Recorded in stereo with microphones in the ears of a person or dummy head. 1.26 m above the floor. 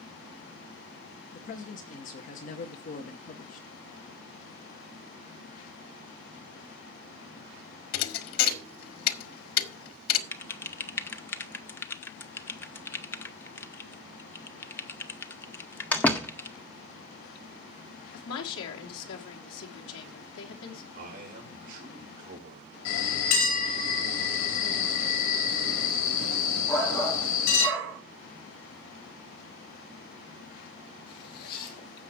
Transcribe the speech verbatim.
The President's answer has never before been published. My share in discovering the secret chamber, they have been... I am truly cold.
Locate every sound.
1.3 s a man speaking: 40° left (ahead or behind), 1.1 m
7.9 s a thud: 60° left (ahead or behind), 1.7 m
10.3 s typing on a keyboard: 10° left (ahead or behind), 0.7 m
15.9 s a door slam: 10° left (ahead or behind), 1.5 m
18.1 s a woman speaking: 75° left (ahead or behind), 3 m
20.9 s a man speaking: 45° right (ahead or behind), 6 m
22.9 s a bell: 80° left, 3.5 m
26.7 s a shout: 10° left (ahead or behind), 2 m
31.1 s a zipper: 65° left (ahead or behind), 6.5 m